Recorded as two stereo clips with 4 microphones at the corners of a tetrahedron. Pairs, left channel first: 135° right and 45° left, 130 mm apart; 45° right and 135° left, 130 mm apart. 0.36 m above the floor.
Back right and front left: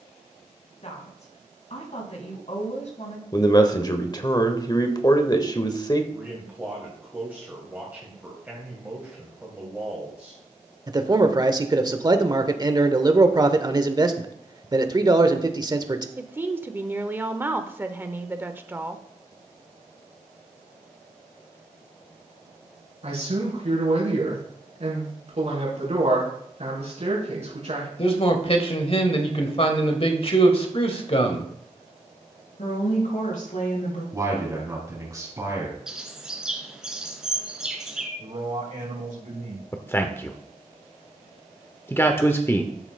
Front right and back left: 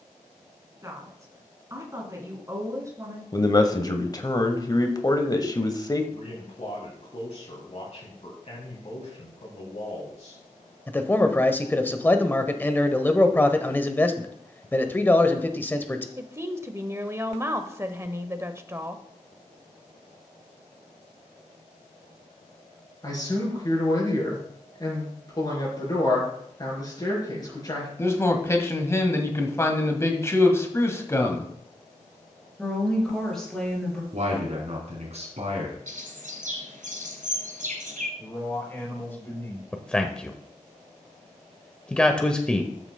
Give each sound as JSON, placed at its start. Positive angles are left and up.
{"t": 0.8, "sound": "a woman speaking", "azimuth_deg": -160, "distance_m": 3.0}
{"t": 3.3, "sound": "a man speaking", "azimuth_deg": -90, "distance_m": 1.3}
{"t": 6.1, "sound": "a man speaking", "azimuth_deg": -30, "distance_m": 2.5}
{"t": 10.9, "sound": "a man speaking", "azimuth_deg": 15, "distance_m": 0.9}
{"t": 16.2, "sound": "a woman speaking", "azimuth_deg": 100, "distance_m": 1.0}
{"t": 23.0, "sound": "a man speaking", "azimuth_deg": 15, "distance_m": 4.5}
{"t": 28.0, "sound": "a man speaking", "azimuth_deg": -110, "distance_m": 1.7}
{"t": 32.6, "sound": "a woman speaking", "azimuth_deg": -130, "distance_m": 5.5}
{"t": 34.1, "sound": "a man speaking", "azimuth_deg": 105, "distance_m": 2.5}
{"t": 35.9, "sound": "a bird", "azimuth_deg": 130, "distance_m": 1.6}
{"t": 38.2, "sound": "a man speaking", "azimuth_deg": 30, "distance_m": 5.0}
{"t": 39.7, "sound": "a man speaking", "azimuth_deg": -110, "distance_m": 1.0}